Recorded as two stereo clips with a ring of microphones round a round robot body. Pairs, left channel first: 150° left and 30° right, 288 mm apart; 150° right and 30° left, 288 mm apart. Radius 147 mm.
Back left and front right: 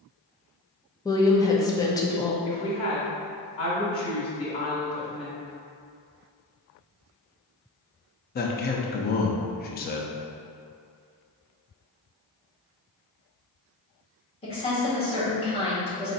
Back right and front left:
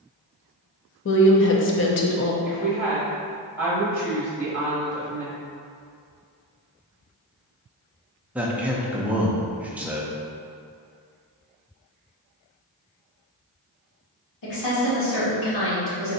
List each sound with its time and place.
1.1 s a woman speaking: 140° right, 0.7 m
2.4 s a woman speaking: 110° left, 1.3 m
8.3 s a man speaking: 115° left, 0.6 m
14.4 s a woman speaking: 140° right, 1.8 m